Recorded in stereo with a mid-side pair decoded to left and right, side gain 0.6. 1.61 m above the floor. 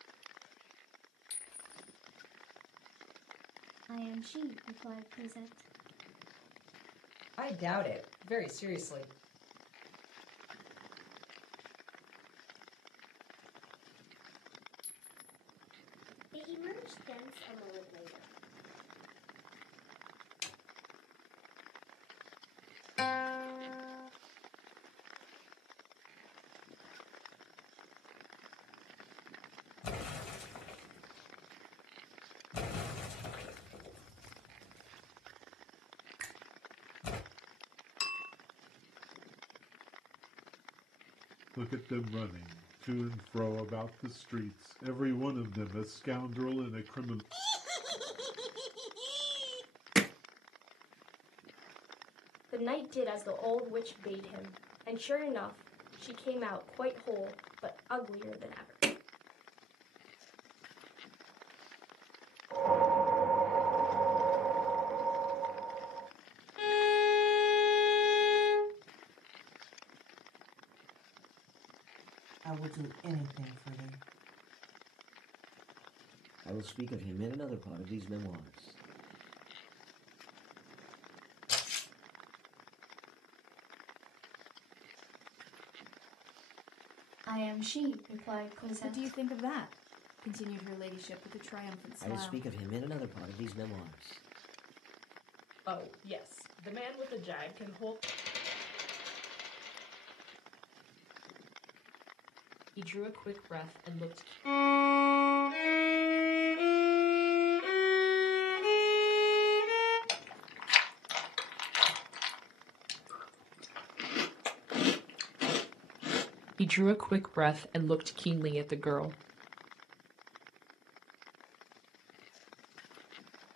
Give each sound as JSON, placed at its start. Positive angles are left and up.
{"t": 1.3, "sound": "a clink", "azimuth_deg": 70, "distance_m": 1.7}
{"t": 3.9, "sound": "a woman speaking", "azimuth_deg": -40, "distance_m": 0.8}
{"t": 7.4, "sound": "a woman speaking", "azimuth_deg": 55, "distance_m": 1.3}
{"t": 14.8, "sound": "a clink", "azimuth_deg": 65, "distance_m": 1.5}
{"t": 16.3, "sound": "a woman speaking", "azimuth_deg": 70, "distance_m": 1.4}
{"t": 20.4, "sound": "a snare drum", "azimuth_deg": 55, "distance_m": 1.1}
{"t": 23.0, "sound": "a guitar", "azimuth_deg": 35, "distance_m": 0.5}
{"t": 29.8, "sound": "an explosion", "azimuth_deg": 65, "distance_m": 1.8}
{"t": 36.2, "sound": "a finger snap", "azimuth_deg": -50, "distance_m": 1.0}
{"t": 38.0, "sound": "a bell", "azimuth_deg": 50, "distance_m": 1.3}
{"t": 41.6, "sound": "a man speaking", "azimuth_deg": 0, "distance_m": 0.6}
{"t": 47.3, "sound": "laughter", "azimuth_deg": 0, "distance_m": 0.8}
{"t": 50.0, "sound": "hammering", "azimuth_deg": -25, "distance_m": 0.6}
{"t": 52.5, "sound": "a woman speaking", "azimuth_deg": 35, "distance_m": 1.1}
{"t": 58.8, "sound": "hammering", "azimuth_deg": -45, "distance_m": 1.1}
{"t": 62.5, "sound": "a whoosh", "azimuth_deg": -35, "distance_m": 0.6}
{"t": 66.6, "sound": "a violin", "azimuth_deg": 60, "distance_m": 0.9}
{"t": 72.4, "sound": "a woman speaking", "azimuth_deg": -55, "distance_m": 1.1}
{"t": 76.5, "sound": "a man speaking", "azimuth_deg": -20, "distance_m": 0.6}
{"t": 81.5, "sound": "crumpling", "azimuth_deg": 65, "distance_m": 1.6}
{"t": 87.3, "sound": "a woman speaking", "azimuth_deg": -50, "distance_m": 1.1}
{"t": 88.8, "sound": "a woman speaking", "azimuth_deg": 55, "distance_m": 0.7}
{"t": 92.0, "sound": "a man speaking", "azimuth_deg": 55, "distance_m": 0.7}
{"t": 95.7, "sound": "a woman speaking", "azimuth_deg": 50, "distance_m": 1.3}
{"t": 98.0, "sound": "a rattle", "azimuth_deg": 65, "distance_m": 1.7}
{"t": 102.8, "sound": "a woman speaking", "azimuth_deg": 55, "distance_m": 1.2}
{"t": 104.5, "sound": "a violin", "azimuth_deg": 65, "distance_m": 1.3}
{"t": 110.1, "sound": "chewing", "azimuth_deg": 65, "distance_m": 0.8}
{"t": 116.6, "sound": "a woman speaking", "azimuth_deg": -20, "distance_m": 0.5}